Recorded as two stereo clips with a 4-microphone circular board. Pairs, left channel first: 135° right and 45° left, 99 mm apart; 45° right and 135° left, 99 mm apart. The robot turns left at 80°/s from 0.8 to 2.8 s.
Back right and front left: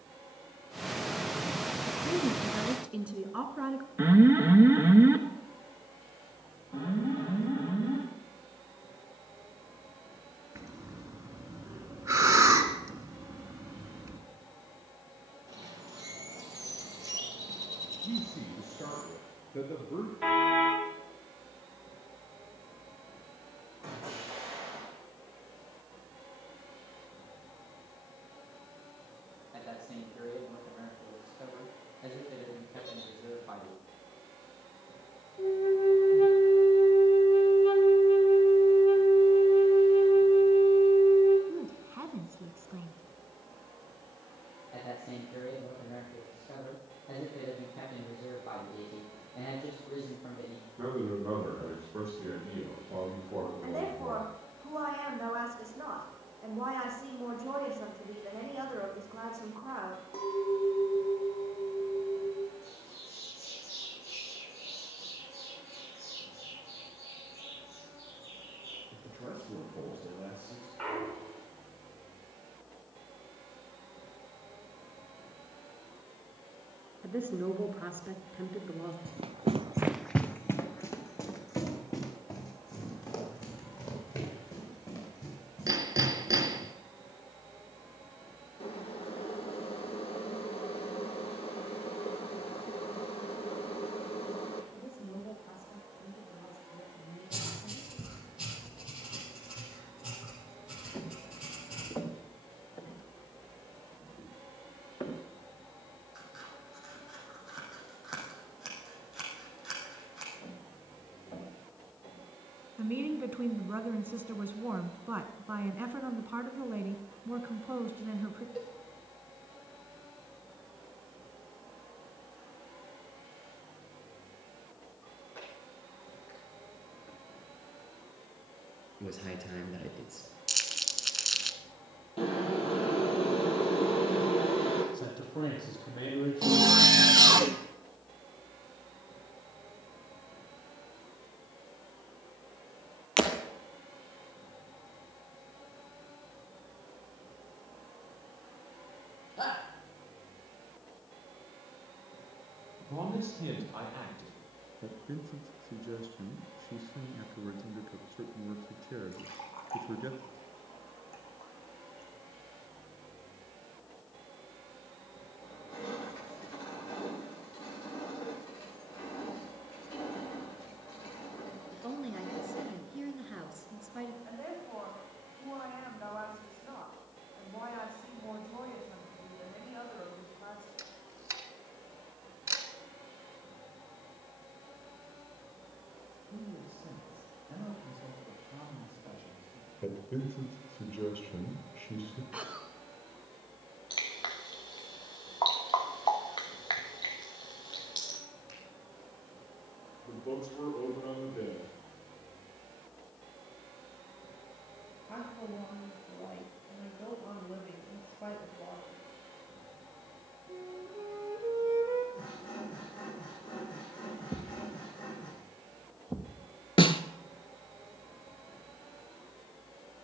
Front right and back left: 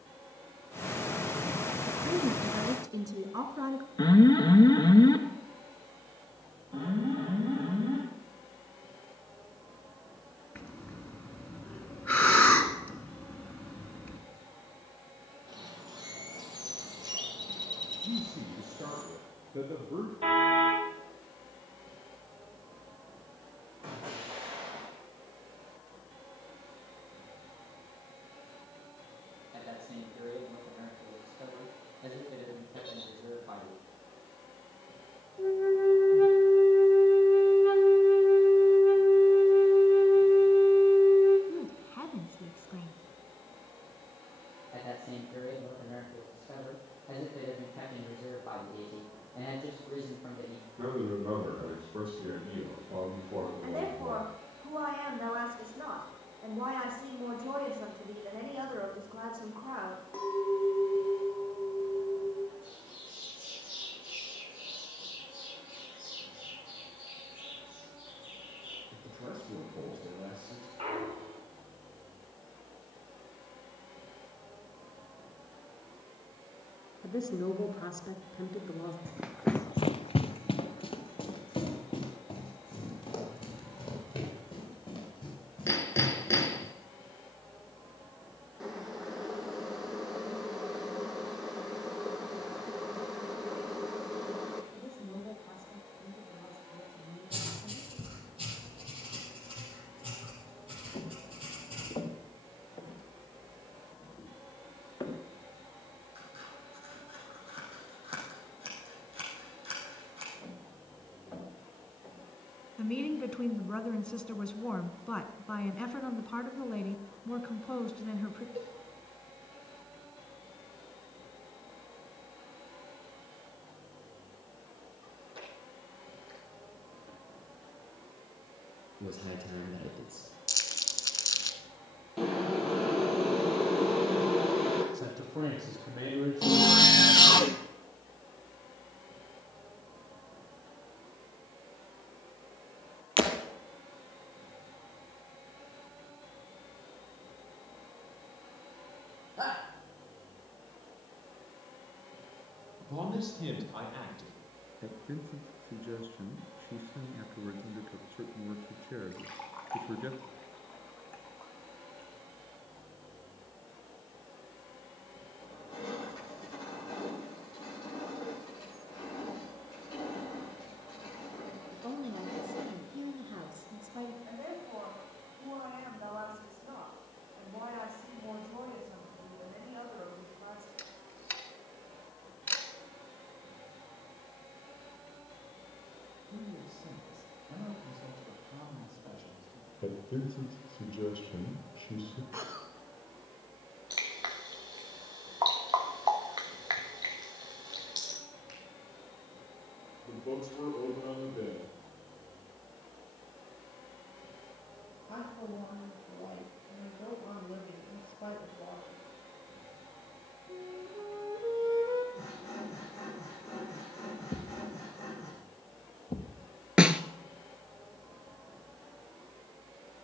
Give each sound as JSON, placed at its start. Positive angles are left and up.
{"t": 1.9, "sound": "a woman speaking", "azimuth_deg": -170, "distance_m": 1.6}
{"t": 4.0, "sound": "an alarm", "azimuth_deg": -15, "distance_m": 1.4}
{"t": 6.7, "sound": "an alarm", "azimuth_deg": 175, "distance_m": 6.0}
{"t": 10.6, "sound": "breathing", "azimuth_deg": 15, "distance_m": 1.9}
{"t": 15.5, "sound": "a bird", "azimuth_deg": 95, "distance_m": 3.5}
{"t": 18.0, "sound": "a man speaking", "azimuth_deg": 175, "distance_m": 2.5}
{"t": 20.2, "sound": "a car horn", "azimuth_deg": 130, "distance_m": 6.5}
{"t": 23.8, "sound": "an explosion", "azimuth_deg": 105, "distance_m": 7.5}
{"t": 29.5, "sound": "a man speaking", "azimuth_deg": 125, "distance_m": 6.5}
{"t": 32.8, "sound": "a giggle", "azimuth_deg": -85, "distance_m": 8.0}
{"t": 35.4, "sound": "a flute", "azimuth_deg": -110, "distance_m": 2.5}
{"t": 41.5, "sound": "a woman speaking", "azimuth_deg": 5, "distance_m": 1.2}
{"t": 44.7, "sound": "a man speaking", "azimuth_deg": -115, "distance_m": 6.0}
{"t": 50.8, "sound": "a man speaking", "azimuth_deg": 105, "distance_m": 6.5}
{"t": 53.6, "sound": "a woman speaking", "azimuth_deg": 105, "distance_m": 7.0}
{"t": 60.1, "sound": "a clink", "azimuth_deg": -120, "distance_m": 4.5}
{"t": 62.6, "sound": "a bird", "azimuth_deg": -75, "distance_m": 7.5}
{"t": 68.9, "sound": "a man speaking", "azimuth_deg": 110, "distance_m": 3.5}
{"t": 70.8, "sound": "a clunk", "azimuth_deg": 145, "distance_m": 7.5}
{"t": 77.0, "sound": "a woman speaking", "azimuth_deg": -20, "distance_m": 1.8}
{"t": 79.0, "sound": "running footsteps", "azimuth_deg": 65, "distance_m": 1.1}
{"t": 85.7, "sound": "hammering", "azimuth_deg": 5, "distance_m": 1.5}
{"t": 88.6, "sound": "boiling", "azimuth_deg": -140, "distance_m": 2.0}
{"t": 94.7, "sound": "a woman speaking", "azimuth_deg": -130, "distance_m": 7.0}
{"t": 97.3, "sound": "writing", "azimuth_deg": 125, "distance_m": 5.5}
{"t": 100.9, "sound": "footsteps", "azimuth_deg": -65, "distance_m": 2.5}
{"t": 106.2, "sound": "scissors", "azimuth_deg": 130, "distance_m": 6.5}
{"t": 110.3, "sound": "footsteps", "azimuth_deg": -135, "distance_m": 7.5}
{"t": 112.8, "sound": "a woman speaking", "azimuth_deg": 20, "distance_m": 1.3}
{"t": 118.5, "sound": "a cowbell", "azimuth_deg": 130, "distance_m": 6.5}
{"t": 125.0, "sound": "chewing", "azimuth_deg": 155, "distance_m": 6.0}
{"t": 129.0, "sound": "a man speaking", "azimuth_deg": 130, "distance_m": 2.5}
{"t": 130.5, "sound": "crumpling", "azimuth_deg": -45, "distance_m": 1.0}
{"t": 132.2, "sound": "boiling", "azimuth_deg": -135, "distance_m": 3.5}
{"t": 134.9, "sound": "a man speaking", "azimuth_deg": -175, "distance_m": 5.5}
{"t": 136.4, "sound": "a zipper", "azimuth_deg": -5, "distance_m": 1.1}
{"t": 143.2, "sound": "breaking glass", "azimuth_deg": 140, "distance_m": 2.0}
{"t": 149.4, "sound": "a shout", "azimuth_deg": -170, "distance_m": 5.0}
{"t": 152.8, "sound": "a man speaking", "azimuth_deg": 110, "distance_m": 5.0}
{"t": 154.8, "sound": "a man speaking", "azimuth_deg": 75, "distance_m": 1.6}
{"t": 159.1, "sound": "a splash", "azimuth_deg": -120, "distance_m": 2.0}
{"t": 165.4, "sound": "crushing", "azimuth_deg": -95, "distance_m": 10.0}
{"t": 171.7, "sound": "a woman speaking", "azimuth_deg": 130, "distance_m": 2.5}
{"t": 174.2, "sound": "a woman speaking", "azimuth_deg": 145, "distance_m": 7.5}
{"t": 180.8, "sound": "a camera shutter", "azimuth_deg": 10, "distance_m": 1.8}
{"t": 186.3, "sound": "a man speaking", "azimuth_deg": 115, "distance_m": 7.0}
{"t": 189.8, "sound": "a man speaking", "azimuth_deg": -65, "distance_m": 3.0}
{"t": 192.3, "sound": "a cough", "azimuth_deg": 110, "distance_m": 1.2}
{"t": 193.9, "sound": "dripping", "azimuth_deg": -175, "distance_m": 2.5}
{"t": 198.5, "sound": "a finger snap", "azimuth_deg": 90, "distance_m": 6.0}
{"t": 200.0, "sound": "a man speaking", "azimuth_deg": -90, "distance_m": 7.0}
{"t": 205.1, "sound": "a woman speaking", "azimuth_deg": -65, "distance_m": 3.5}
{"t": 210.5, "sound": "a flute", "azimuth_deg": 100, "distance_m": 2.5}
{"t": 212.1, "sound": "sawing", "azimuth_deg": -105, "distance_m": 7.0}
{"t": 214.3, "sound": "a thud", "azimuth_deg": -50, "distance_m": 1.6}
{"t": 216.8, "sound": "a snare drum", "azimuth_deg": -145, "distance_m": 0.8}